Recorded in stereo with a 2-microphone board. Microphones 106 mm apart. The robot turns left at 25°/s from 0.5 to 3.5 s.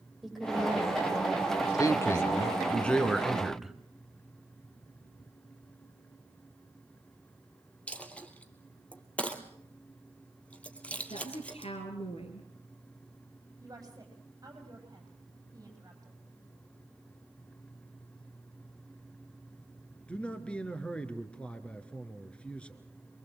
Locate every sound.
0.2 s a woman speaking: straight behind, 8.5 m; by 2.6 s 125° left, 8.5 m
1.8 s a man speaking: 40° left, 2 m; by 3.8 s 5° right, 2 m
7.9 s a dropped coin: 10° left (ahead or behind), 2 m
11.1 s a woman speaking: 60° left (ahead or behind), 3 m
13.6 s a woman speaking: 30° right (ahead or behind), 8.5 m
20.1 s a man speaking: 10° left (ahead or behind), 2.5 m